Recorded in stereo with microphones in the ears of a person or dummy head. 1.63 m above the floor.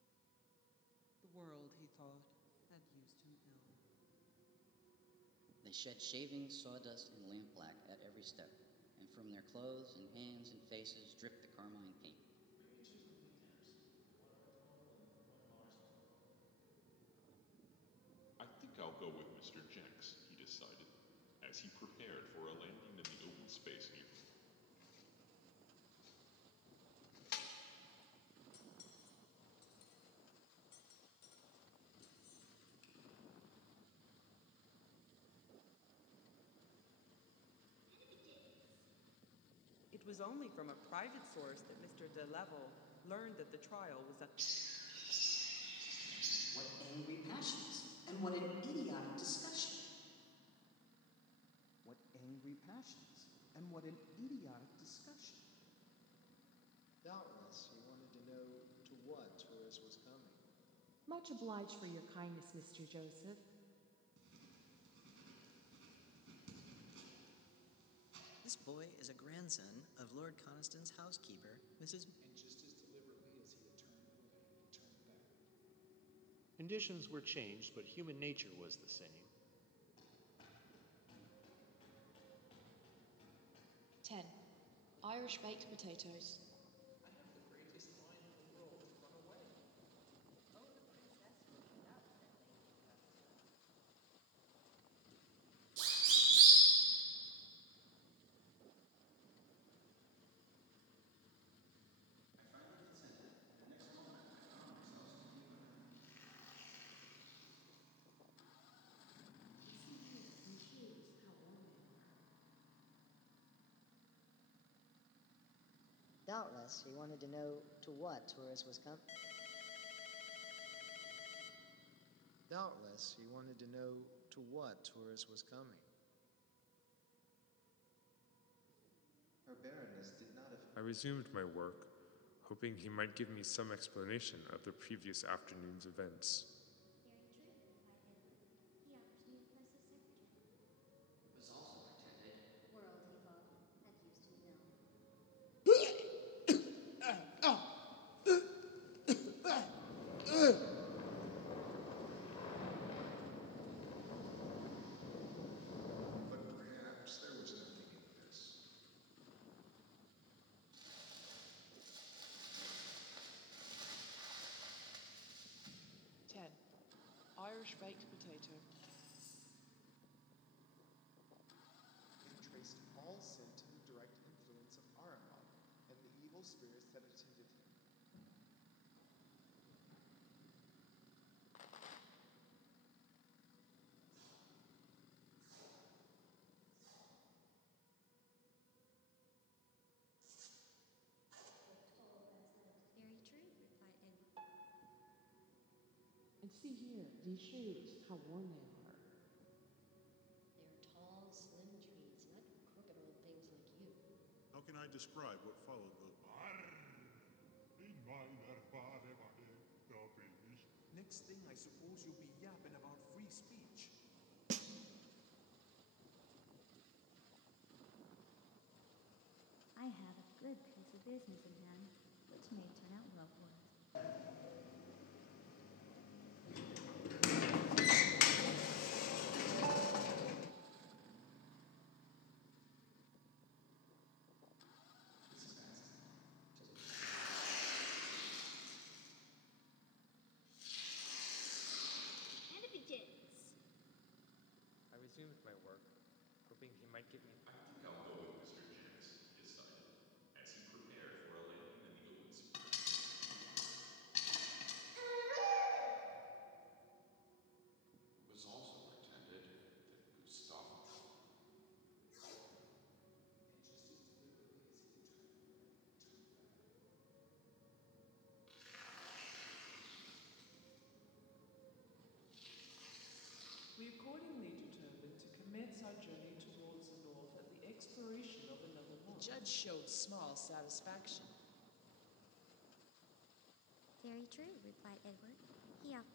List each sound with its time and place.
1.2 s a woman speaking: 10° right (ahead or behind), 1.2 m; by 3.9 s 65° left (ahead or behind), 2.0 m
5.6 s a man speaking: 25° right (ahead or behind), 0.9 m
12.6 s a man speaking: 30° left (ahead or behind), 10 m
18.4 s a man speaking: 40° left (ahead or behind), 1.8 m
23.0 s a squeak: 60° left (ahead or behind), 1.4 m
28.5 s cutlery clinking: 65° left (ahead or behind), 2 m
32.8 s a finger snap: 75° left (ahead or behind), 3 m
37.9 s a woman speaking: 75° right (ahead or behind), 5.5 m
39.9 s a woman speaking: 45° left (ahead or behind), 0.8 m
44.4 s a bird: 45° right (ahead or behind), 6 m
46.5 s a man speaking: 30° left (ahead or behind), 5 m
51.9 s a man speaking: 20° left (ahead or behind), 0.8 m
57.0 s a man speaking: 50° left (ahead or behind), 1.9 m
61.1 s a woman speaking: 30° right (ahead or behind), 0.7 m
64.2 s writing: 75° right (ahead or behind), 5 m
68.4 s a man speaking: 80° left, 0.7 m
72.2 s a man speaking: 40° right (ahead or behind), 2.5 m
76.6 s a man speaking: 10° right (ahead or behind), 0.6 m
80.0 s running footsteps: 35° left (ahead or behind), 7.5 m; by 83.9 s 40° left (ahead or behind), 11 m
84.0 s a woman speaking: 35° right (ahead or behind), 1.1 m
87.0 s a woman speaking: 20° left (ahead or behind), 5 m
90.5 s a woman speaking: centre (ahead or behind), 3 m
95.8 s a siren: 80° right, 5.5 m
102.4 s a man speaking: 85° right, 4 m
105.9 s tearing paper: 15° left (ahead or behind), 3 m
109.7 s a woman speaking: 80° left, 2.5 m
116.3 s a man speaking: 25° left (ahead or behind), 0.8 m
119.1 s a ringtone: 40° left (ahead or behind), 0.9 m
122.5 s a man speaking: 75° right (ahead or behind), 0.6 m
129.5 s a man speaking: 20° right (ahead or behind), 3 m
130.8 s a man speaking: 80° left, 0.6 m
137.0 s a woman speaking: 45° right (ahead or behind), 3 m
141.2 s a man speaking: 65° right (ahead or behind), 3.5 m
142.6 s a woman speaking: 20° left (ahead or behind), 4 m
145.7 s a shout: 55° left (ahead or behind), 0.5 m
149.6 s snoring: 35° left (ahead or behind), 3 m
156.3 s a man speaking: 65° right (ahead or behind), 3 m
160.7 s crumpling: 25° right (ahead or behind), 2.5 m
166.3 s a woman speaking: 10° left (ahead or behind), 0.9 m
168.7 s keys jangling: 35° left (ahead or behind), 4.5 m
172.2 s a man speaking: 25° left (ahead or behind), 1.9 m
178.1 s footsteps: 60° left (ahead or behind), 8.5 m; by 182.3 s 80° left, 11.5 m
181.6 s a rattle: 45° left (ahead or behind), 0.8 m
184.1 s tape being pulled: 70° right (ahead or behind), 9 m
190.2 s a zipper: 80° right, 3.5 m
191.7 s a woman speaking: 60° right (ahead or behind), 7 m
192.9 s a woman speaking: 60° left (ahead or behind), 1.8 m
194.4 s a piano: 30° right (ahead or behind), 1.8 m
196.4 s a woman speaking: 25° right (ahead or behind), 1.2 m
200.6 s a woman speaking: 40° right (ahead or behind), 2.5 m
204.5 s a man speaking: 85° left, 0.9 m
206.2 s singing: 45° right (ahead or behind), 0.8 m
210.9 s a man speaking: 55° left (ahead or behind), 1.4 m
214.5 s a snare drum: 45° right (ahead or behind), 0.7 m
219.8 s a woman speaking: 70° left (ahead or behind), 0.9 m
223.9 s a sliding door: 55° left (ahead or behind), 0.5 m
229.5 s a ringtone: 50° right (ahead or behind), 1.1 m
235.2 s a man speaking: 45° right (ahead or behind), 7.5 m
236.8 s tearing paper: 80° left, 8 m
242.5 s a woman speaking: 50° left (ahead or behind), 0.7 m
244.9 s a man speaking: 40° left (ahead or behind), 0.9 m
247.5 s a man speaking: 75° right (ahead or behind), 7.5 m
252.5 s a pop: 40° left (ahead or behind), 3.5 m
254.9 s a baby crying: 60° right (ahead or behind), 6 m
258.2 s a man speaking: 35° right (ahead or behind), 4.5 m
260.8 s tape being pulled: 65° left (ahead or behind), 3 m
263.5 s a man speaking: 20° left (ahead or behind), 9.5 m
268.5 s tearing paper: 5° left (ahead or behind), 3 m
273.8 s a woman speaking: 40° left (ahead or behind), 2.5 m
279.1 s a woman speaking: 65° left (ahead or behind), 1.2 m
284.0 s a woman speaking: 70° left (ahead or behind), 0.5 m